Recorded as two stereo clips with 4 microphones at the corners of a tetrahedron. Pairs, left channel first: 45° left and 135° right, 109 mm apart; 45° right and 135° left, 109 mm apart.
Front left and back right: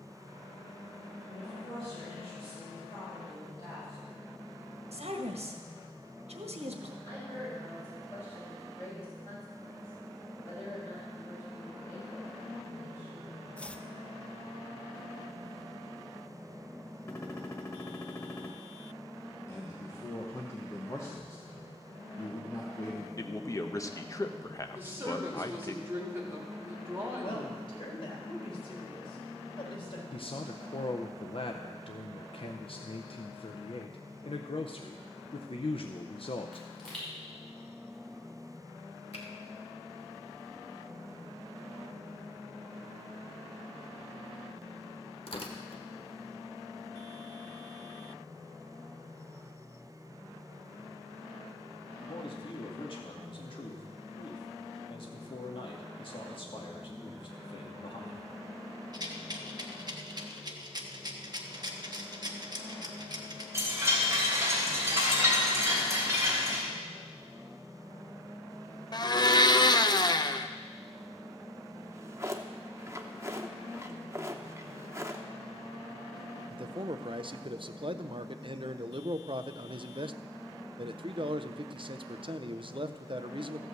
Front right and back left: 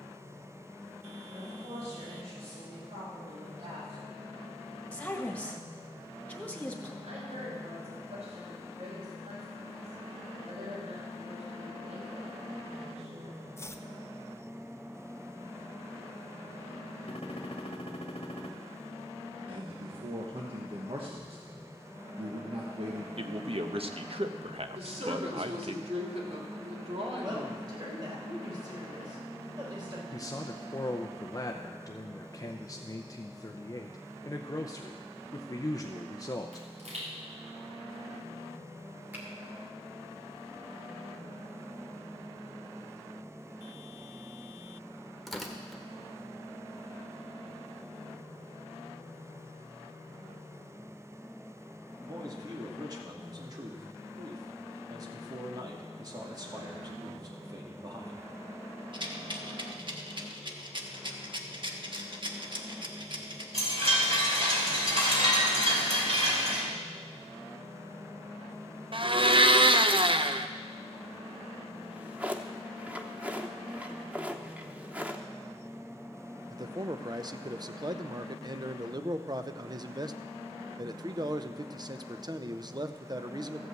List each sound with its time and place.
1.3 s a woman speaking: 95° left, 7 m
4.9 s a woman speaking: 120° right, 1.5 m
7.0 s a woman speaking: 115° left, 6 m
13.6 s chopping: 25° right, 0.5 m
17.1 s a gunshot: 20° right, 1.6 m
19.5 s a man speaking: 110° left, 1.2 m
23.2 s a man speaking: 105° left, 0.8 m
24.8 s a woman speaking: 155° left, 3.5 m
27.2 s a woman speaking: 85° left, 4 m
30.1 s a man speaking: 10° left, 0.6 m
36.5 s a pop: 130° left, 5.5 m
39.1 s a finger snap: 60° left, 2.5 m
45.3 s tearing paper: 45° left, 1.3 m
52.0 s a man speaking: 80° left, 2 m
58.9 s a rattle: 175° left, 1.1 m
63.5 s a chime: 160° left, 3 m
68.9 s a blender: 95° left, 0.5 m
71.8 s a drawer: 160° right, 0.8 m
76.5 s a man speaking: 175° right, 0.6 m